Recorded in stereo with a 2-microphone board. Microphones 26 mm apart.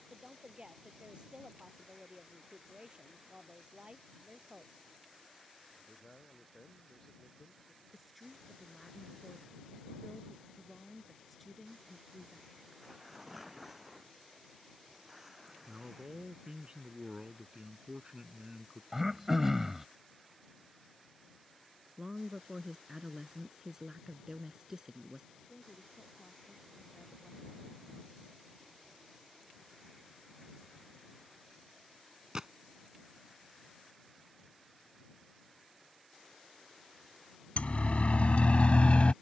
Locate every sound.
0.1 s a woman speaking: 40° right (ahead or behind)
5.7 s a man speaking: 15° left (ahead or behind)
7.9 s a woman speaking: centre (ahead or behind)
12.7 s tearing paper: 5° right (ahead or behind)
15.7 s a man speaking: 30° right (ahead or behind)
18.9 s throat clearing: 15° right (ahead or behind)
22.0 s a woman speaking: 25° right (ahead or behind)
25.4 s a woman speaking: 50° left (ahead or behind)
32.4 s a gunshot: 30° right (ahead or behind)
37.6 s a siren: 60° left (ahead or behind); by 39.1 s 50° left (ahead or behind)